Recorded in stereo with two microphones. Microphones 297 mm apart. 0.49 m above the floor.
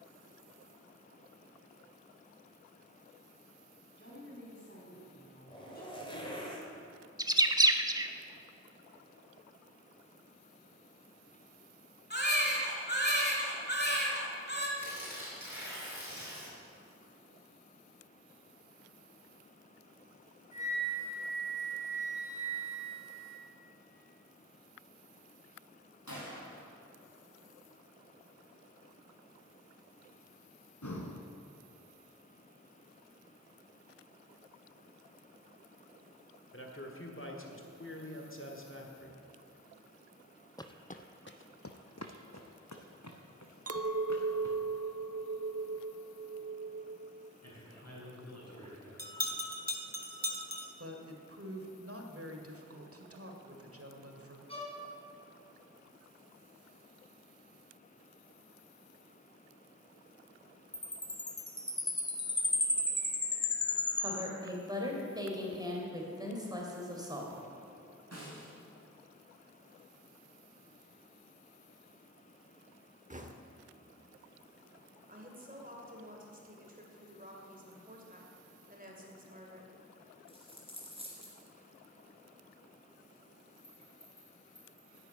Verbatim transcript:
After a few bites, it was clearly unsatisfactory. But it proved not very difficult to talk with the gentleman from... Cover a buttered baking pan with thin slices of salt. I had so often wanted to take a trip through the Rockies on horseback, announced Miss Margaret.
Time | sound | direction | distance
4.0 | a woman speaking | 40° left (ahead or behind) | 4.5 m
5.5 | a zipper | 15° left (ahead or behind) | 2 m
7.2 | a bird | 15° right (ahead or behind) | 0.7 m
12.1 | a baby crying | 35° left (ahead or behind) | 2.5 m
14.8 | tearing paper | 5° right (ahead or behind) | 6 m
20.5 | a flute | 25° left (ahead or behind) | 5 m
26.1 | a gunshot | 75° left (ahead or behind) | 3.5 m
30.8 | breathing | 85° left | 1.4 m
36.5 | a man speaking | 45° left (ahead or behind) | 1.8 m
40.6 | footsteps | 15° left (ahead or behind) | 0.7 m
43.7 | a clink | 55° right (ahead or behind) | 0.6 m
47.4 | a man speaking | 65° left (ahead or behind) | 5 m
49.0 | a bell | 30° right (ahead or behind) | 1.0 m
50.8 | a woman speaking | 50° right (ahead or behind) | 1.6 m
54.5 | a violin | 20° left (ahead or behind) | 2.5 m
60.7 | a chime | 70° left (ahead or behind) | 1.2 m
64.0 | a woman speaking | 15° right (ahead or behind) | 2.5 m
68.1 | a snare drum | 60° right (ahead or behind) | 4 m
73.1 | knocking | 25° right (ahead or behind) | 0.9 m
75.1 | a woman speaking | 30° right (ahead or behind) | 2.5 m
80.3 | a dropped coin | 20° right (ahead or behind) | 3 m
83.6 | a rattle | 75° right (ahead or behind) | 6 m